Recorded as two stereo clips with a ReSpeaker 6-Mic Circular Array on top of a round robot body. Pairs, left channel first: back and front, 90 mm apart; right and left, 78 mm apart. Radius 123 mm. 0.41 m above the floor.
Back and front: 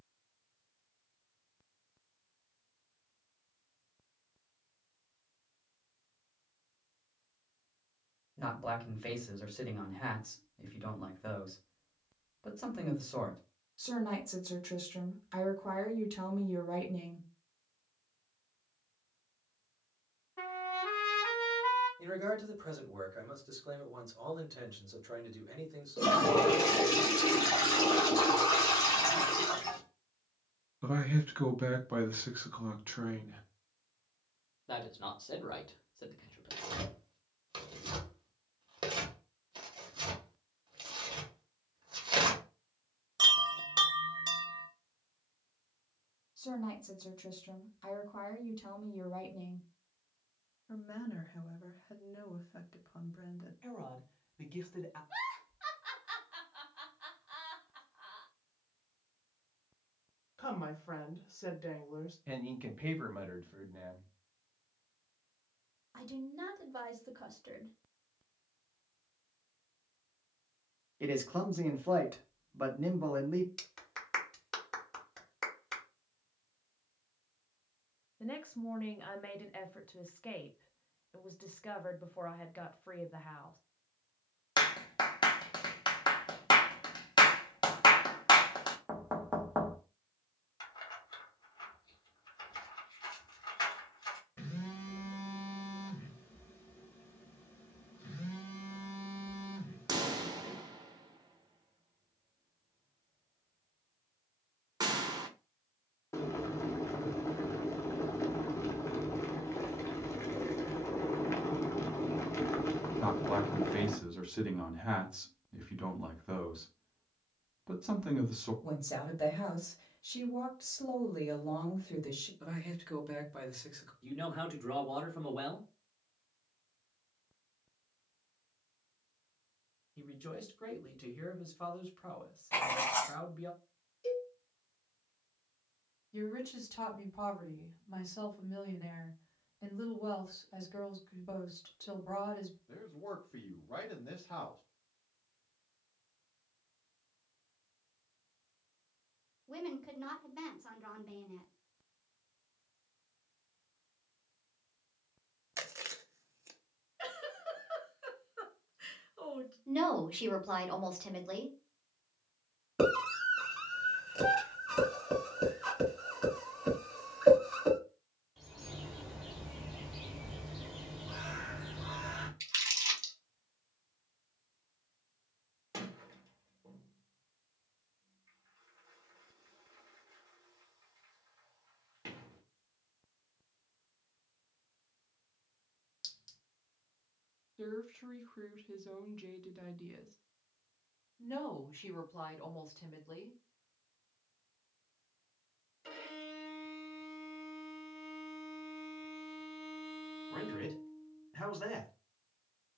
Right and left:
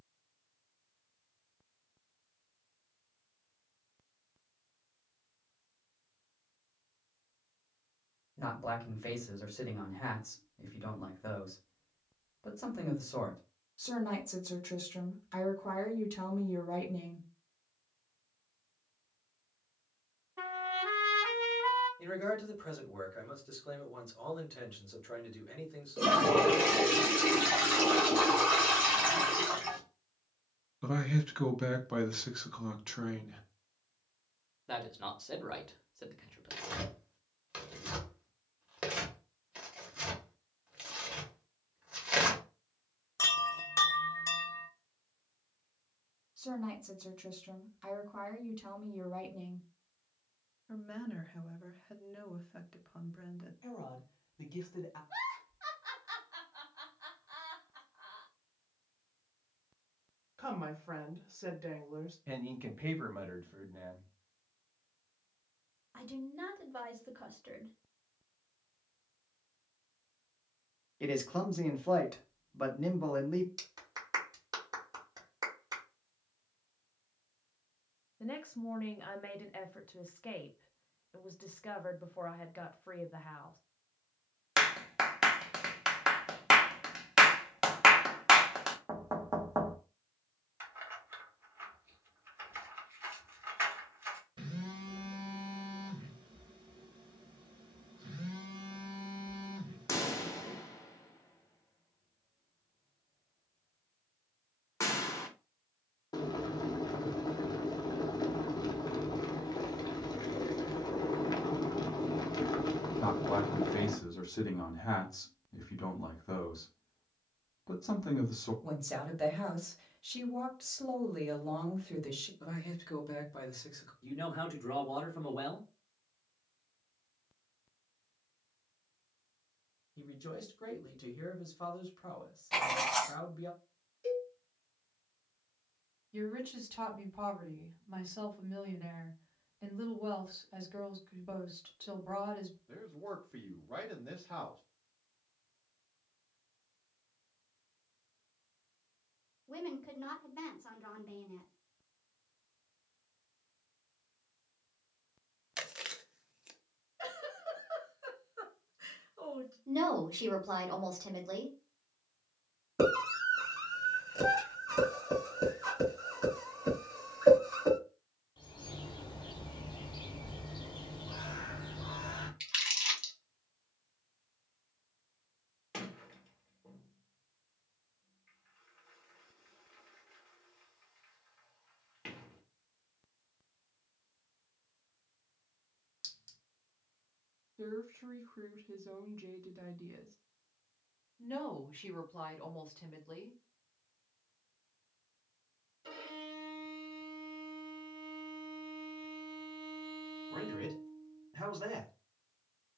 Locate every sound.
8.4 s a man speaking: 105° right, 1.5 m
13.8 s a woman speaking: 75° right, 1.3 m
20.4 s a trumpet: 130° left, 1.6 m
22.0 s a man speaking: 20° right, 1.4 m
26.0 s a toilet flushing: 155° left, 1.6 m
30.8 s a man speaking: 25° left, 0.8 m
34.7 s a man speaking: 170° left, 1.1 m
36.5 s tearing paper: 15° left, 1.0 m
43.2 s a chime: 40° right, 0.5 m
46.4 s a woman speaking: 165° left, 1.8 m
50.7 s a woman speaking: 170° right, 0.9 m
53.6 s a woman speaking: 105° right, 1.2 m
55.1 s a giggle: 70° left, 1.5 m
60.4 s a woman speaking: 135° left, 1.1 m
62.3 s a man speaking: 55° left, 0.8 m
65.9 s a woman speaking: 35° left, 1.1 m
71.0 s a man speaking: 30° right, 1.1 m
73.6 s a clap: 95° left, 1.2 m
78.2 s a woman speaking: 130° right, 0.7 m
84.6 s a clap: 170° left, 0.9 m
88.9 s knocking: 70° left, 1.1 m
90.6 s keys jangling: 145° left, 1.0 m
94.4 s a phone buzzing: 110° left, 1.0 m
99.9 s a pop: 40° right, 0.8 m
106.1 s boiling: 120° right, 0.7 m
113.0 s a man speaking: 75° right, 1.2 m
118.6 s a woman speaking: 175° left, 1.5 m
122.4 s a man speaking: 85° right, 1.0 m
124.0 s a man speaking: 85° right, 1.1 m
130.0 s a man speaking: 110° right, 1.3 m
132.5 s writing: 175° right, 0.8 m
134.0 s a cowbell: 150° left, 0.8 m
136.1 s a woman speaking: 145° left, 1.6 m
142.7 s a man speaking: 165° left, 1.1 m
149.5 s a woman speaking: 70° right, 1.3 m
155.6 s chewing: 15° left, 0.6 m
157.0 s a giggle: 75° left, 1.8 m
159.7 s a woman speaking: 75° left, 1.2 m
162.8 s a scream: 85° left, 1.9 m
168.4 s a bird: 90° right, 0.9 m
172.4 s crumpling: 20° left, 1.3 m
175.7 s a sliding door: 10° right, 1.2 m
186.0 s a clink: 145° right, 1.1 m
187.6 s a woman speaking: 80° left, 0.9 m
191.2 s a woman speaking: 145° right, 1.2 m
195.8 s a violin: 90° left, 1.2 m
200.3 s a man speaking: 100° left, 1.3 m